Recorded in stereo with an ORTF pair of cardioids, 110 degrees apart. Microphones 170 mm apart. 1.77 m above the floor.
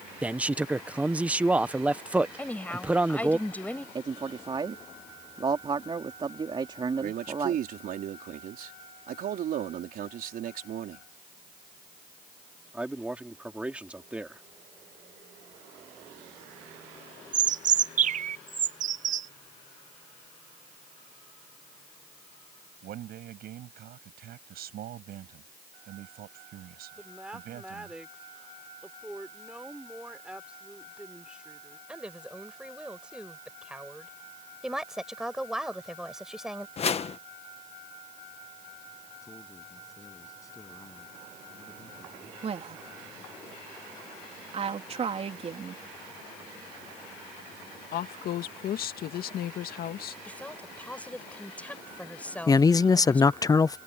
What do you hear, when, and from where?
0.2 s a man speaking: 10° right
2.4 s a woman speaking: 10° left
4.0 s a man speaking: 30° right
7.0 s a man speaking: 60° right
12.7 s a man speaking: 5° right
17.3 s a bird: 50° right
22.8 s a man speaking: 65° right
27.0 s a woman speaking: 5° right
31.9 s a woman speaking: 5° right
34.6 s a woman speaking: 5° right
36.8 s a whoosh: 40° left
39.2 s a man speaking: 20° left
42.4 s a woman speaking: 35° right
47.9 s a woman speaking: 60° left
50.2 s a woman speaking: 10° left
52.5 s a man speaking: 20° left